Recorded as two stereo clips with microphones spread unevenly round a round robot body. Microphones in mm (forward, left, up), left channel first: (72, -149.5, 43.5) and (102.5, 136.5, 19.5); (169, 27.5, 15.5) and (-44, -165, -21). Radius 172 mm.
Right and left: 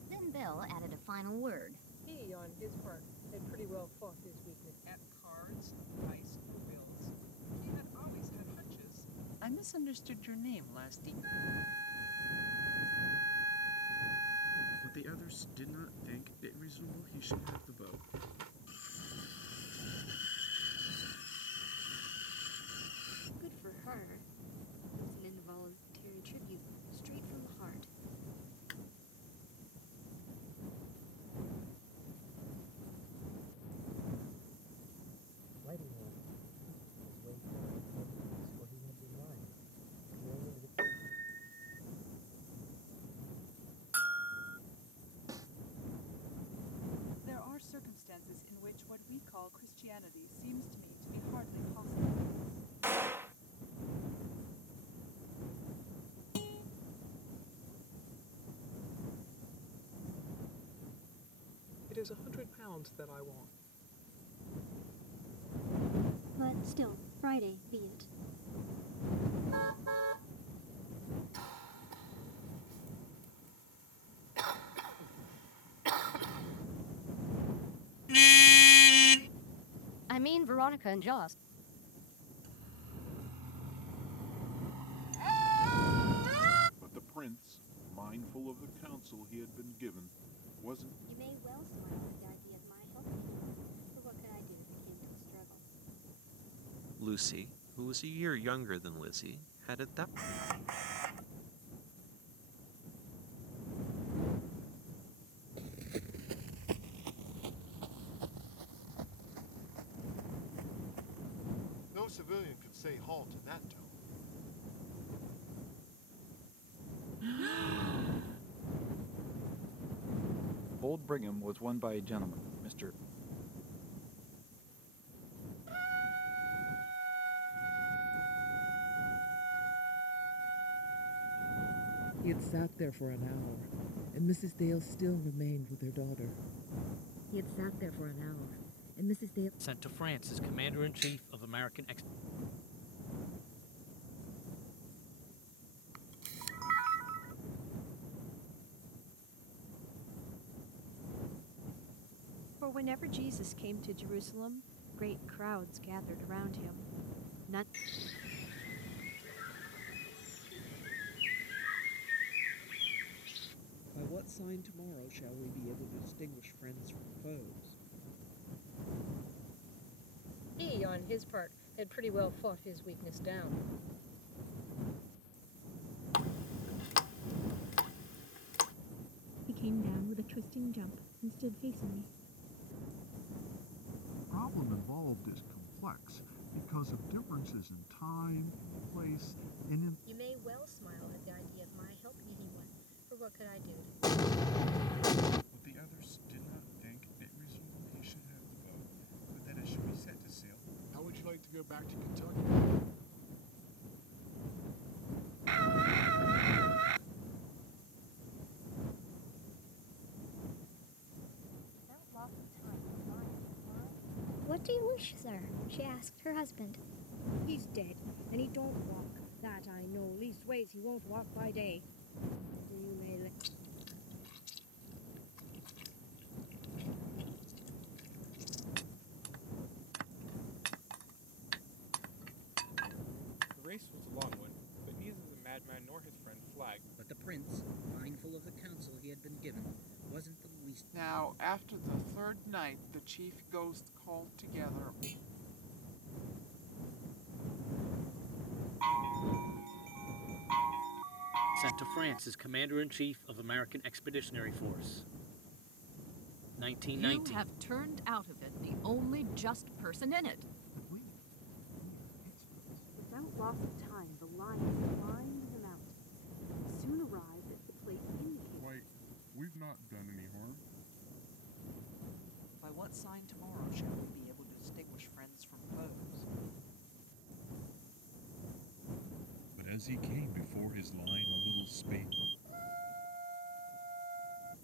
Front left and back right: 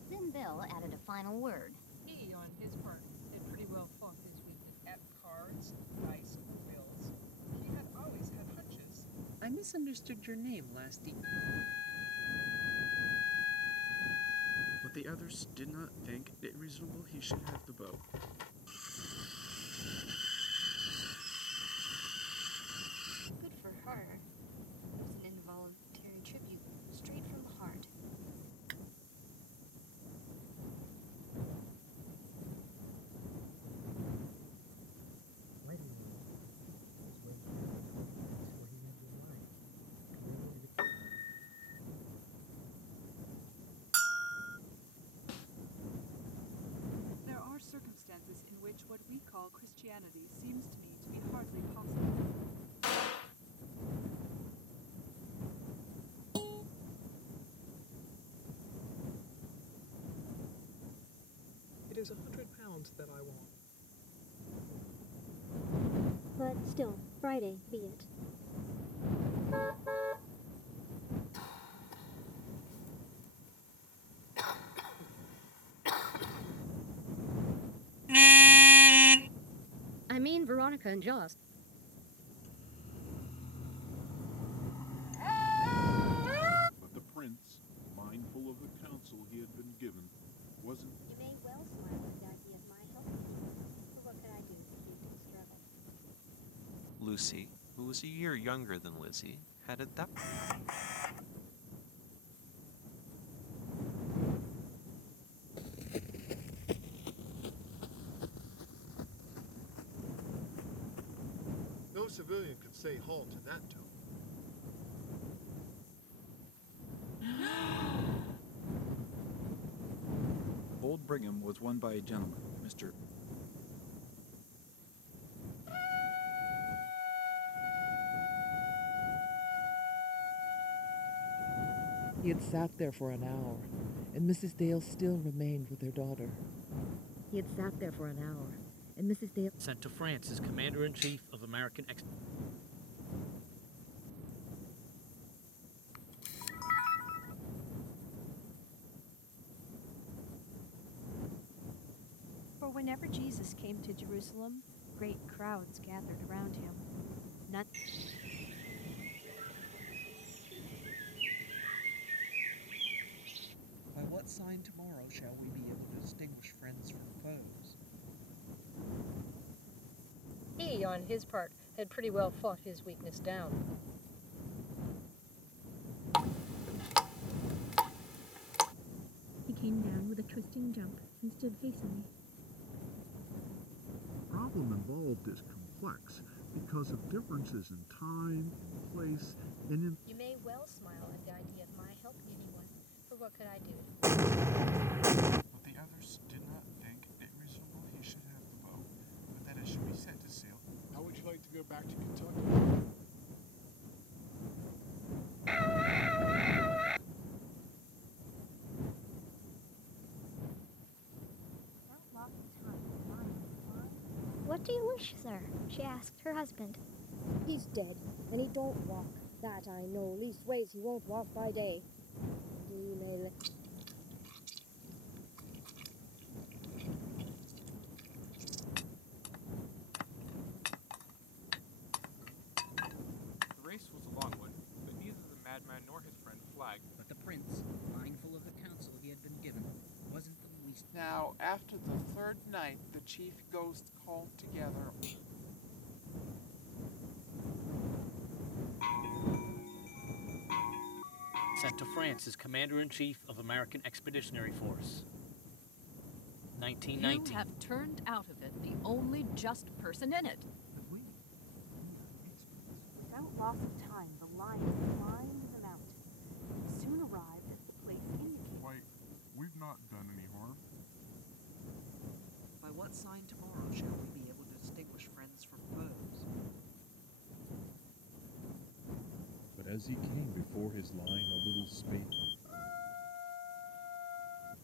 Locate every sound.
0.1 s a woman speaking: 95° left; by 1.9 s 20° left
2.1 s a woman speaking: straight behind
4.8 s a woman speaking: 140° right
9.4 s a woman speaking: 85° right
11.2 s a flute: 5° left
14.8 s a man speaking: 45° right
17.3 s a rattle: 55° left
18.7 s cutlery clinking: 50° right
23.4 s a woman speaking: 150° right
28.7 s a clap: 150° right
35.6 s a man speaking: 165° left
40.8 s a piano: 35° left
43.9 s a bell: 170° left
45.3 s a snare drum: 5° left
47.2 s a woman speaking: 120° right
52.8 s a gunshot: 5° left
56.4 s a guitar: 60° right
61.9 s a woman speaking: 10° right
66.4 s a woman speaking: 130° left
69.5 s a car horn: 135° left
71.3 s a cough: 85° left
78.1 s a car horn: 50° right
80.1 s a woman speaking: 90° right
82.4 s a siren: 115° left; by 86.7 s 140° left
86.8 s a man speaking: 5° right
91.1 s a woman speaking: 75° left
97.0 s a man speaking: 55° left
100.2 s a camera shutter: 80° left
105.6 s running footsteps: 30° left; by 111.3 s 90° left
111.9 s a man speaking: 95° right
117.2 s a gasp: 45° left
120.8 s a man speaking: 5° left
125.7 s a trumpet: 30° left
132.2 s a woman speaking: 45° right
137.3 s a woman speaking: 45° right
139.6 s a man speaking: 120° right
141.0 s a snare drum: 30° left
145.9 s a camera shutter: 75° left
152.6 s a woman speaking: 70° left
157.7 s a bird: 110° right
163.9 s a woman speaking: 170° right
170.6 s a woman speaking: 45° right
176.1 s a running tap: 50° right
179.5 s a woman speaking: 155° left
184.2 s a man speaking: 95° right
190.1 s a woman speaking: 40° left
194.0 s an explosion: 50° right
195.5 s a man speaking: 160° right
200.9 s a man speaking: 65° left
205.5 s a scream: 135° left
211.8 s a woman speaking: 120° right
214.4 s a woman speaking: 55° right
217.5 s a woman speaking: 60° right
223.4 s chewing: 115° right
228.8 s chopping: 45° left
233.6 s a man speaking: 25° left
237.0 s a man speaking: 30° left
240.9 s a woman speaking: 75° left
245.0 s a clunk: 25° left
248.8 s a chime: 105° left
251.6 s a man speaking: 40° left
256.9 s a woman speaking: 65° left
260.7 s a man speaking: 135° right
263.0 s a woman speaking: 150° right
268.6 s a man speaking: 30° left
272.6 s a woman speaking: 115° right
279.6 s a man speaking: 120° left
281.1 s a fire alarm: 20° left
282.4 s a trumpet: 20° left